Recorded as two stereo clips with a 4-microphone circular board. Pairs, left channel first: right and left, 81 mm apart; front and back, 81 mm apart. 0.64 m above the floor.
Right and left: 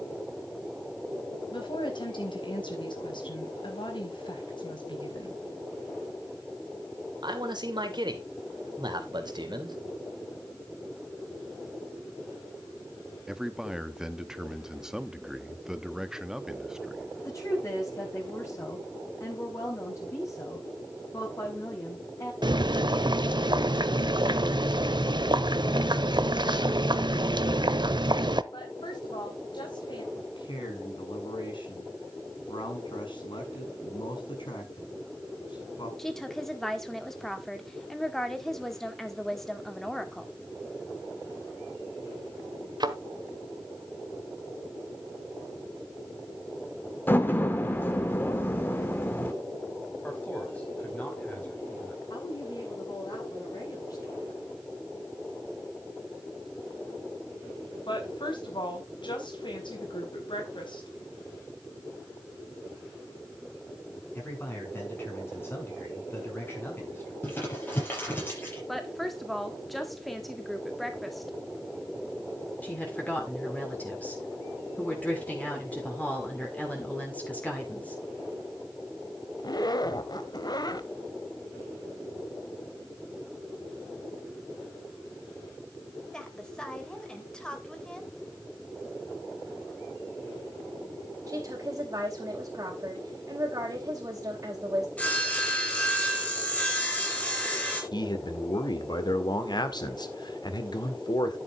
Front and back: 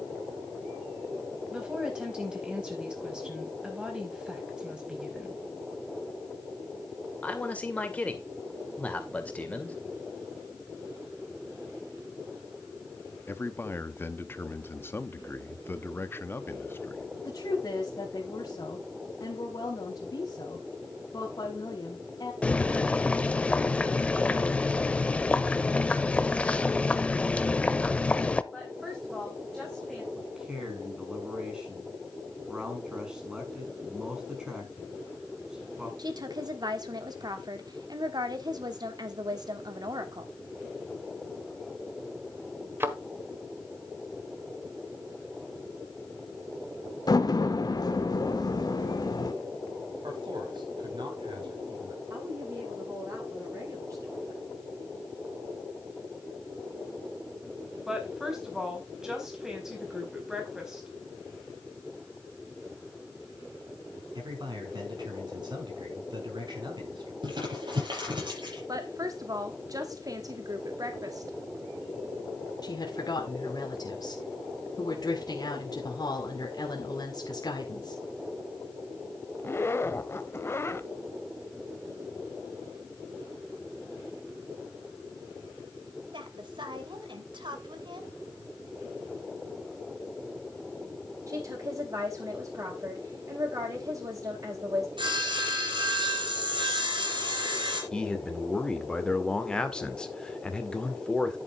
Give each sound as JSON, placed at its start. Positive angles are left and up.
{"t": 1.5, "sound": "a woman speaking", "azimuth_deg": -100, "distance_m": 5.0}
{"t": 7.2, "sound": "a man speaking", "azimuth_deg": 70, "distance_m": 2.5}
{"t": 13.3, "sound": "a man speaking", "azimuth_deg": 15, "distance_m": 0.9}
{"t": 17.2, "sound": "a woman speaking", "azimuth_deg": -40, "distance_m": 3.5}
{"t": 22.4, "sound": "boiling", "azimuth_deg": 75, "distance_m": 0.6}
{"t": 28.5, "sound": "a woman speaking", "azimuth_deg": -95, "distance_m": 4.5}
{"t": 30.1, "sound": "a man speaking", "azimuth_deg": -100, "distance_m": 6.5}
{"t": 36.0, "sound": "a woman speaking", "azimuth_deg": -175, "distance_m": 1.8}
{"t": 42.8, "sound": "a thud", "azimuth_deg": 120, "distance_m": 1.3}
{"t": 47.1, "sound": "a door slam", "azimuth_deg": -30, "distance_m": 1.6}
{"t": 50.0, "sound": "a man speaking", "azimuth_deg": -160, "distance_m": 5.0}
{"t": 52.1, "sound": "a woman speaking", "azimuth_deg": -130, "distance_m": 7.0}
{"t": 57.9, "sound": "a woman speaking", "azimuth_deg": -95, "distance_m": 4.5}
{"t": 64.2, "sound": "a man speaking", "azimuth_deg": -150, "distance_m": 6.0}
{"t": 67.2, "sound": "crumpling", "azimuth_deg": -155, "distance_m": 6.5}
{"t": 68.7, "sound": "a woman speaking", "azimuth_deg": 180, "distance_m": 1.5}
{"t": 72.6, "sound": "a woman speaking", "azimuth_deg": -20, "distance_m": 2.5}
{"t": 79.4, "sound": "a zipper", "azimuth_deg": -60, "distance_m": 1.0}
{"t": 86.1, "sound": "a woman speaking", "azimuth_deg": -170, "distance_m": 2.5}
{"t": 91.3, "sound": "a woman speaking", "azimuth_deg": 135, "distance_m": 4.0}
{"t": 95.0, "sound": "sawing", "azimuth_deg": -165, "distance_m": 4.0}
{"t": 97.9, "sound": "a man speaking", "azimuth_deg": -80, "distance_m": 1.9}